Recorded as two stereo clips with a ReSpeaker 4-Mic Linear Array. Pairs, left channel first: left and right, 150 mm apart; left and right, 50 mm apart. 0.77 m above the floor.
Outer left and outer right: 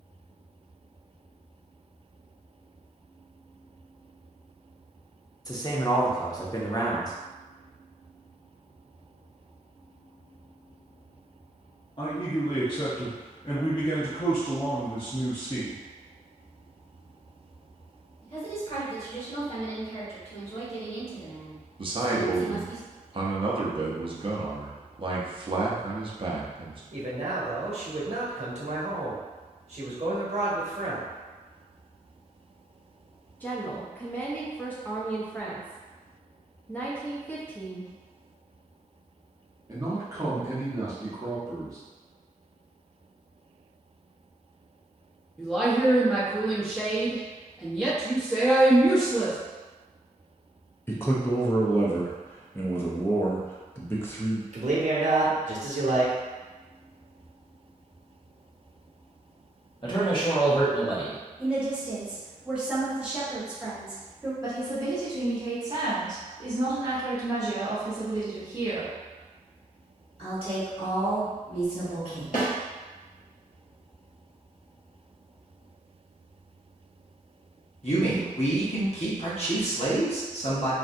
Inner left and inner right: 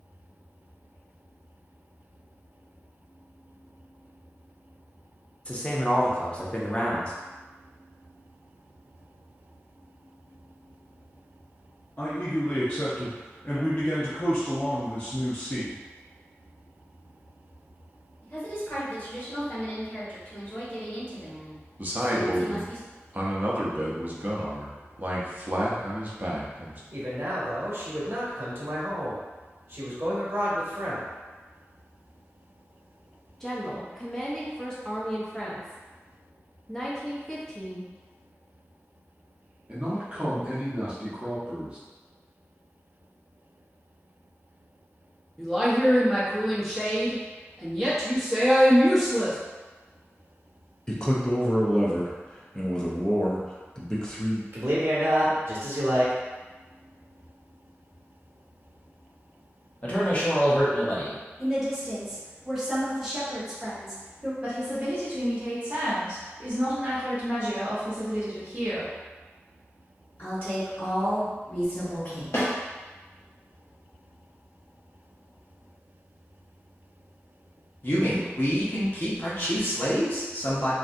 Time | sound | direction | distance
5.5 | a man speaking | 25° left (ahead or behind) | 0.6 m
12.0 | a man speaking | 35° left (ahead or behind) | 0.7 m
18.2 | a woman speaking | 45° left (ahead or behind) | 1.4 m
21.8 | a man speaking | 40° right (ahead or behind) | 0.5 m
26.9 | a man speaking | 50° right (ahead or behind) | 0.9 m
33.4 | a woman speaking | 10° left (ahead or behind) | 0.7 m
39.7 | a man speaking | 25° right (ahead or behind) | 0.9 m
45.4 | a woman speaking | 5° left (ahead or behind) | 0.9 m
50.9 | a man speaking | 15° left (ahead or behind) | 0.5 m
54.5 | a man speaking | 55° right (ahead or behind) | 0.8 m
59.8 | a man speaking | 35° left (ahead or behind) | 0.9 m
61.4 | a woman speaking | 10° right (ahead or behind) | 0.9 m
64.4 | a woman speaking | 25° right (ahead or behind) | 0.8 m
70.2 | a woman speaking | 40° left (ahead or behind) | 1.9 m
72.3 | a snare drum | 70° left (ahead or behind) | 1.0 m
77.8 | a man speaking | 50° left (ahead or behind) | 0.9 m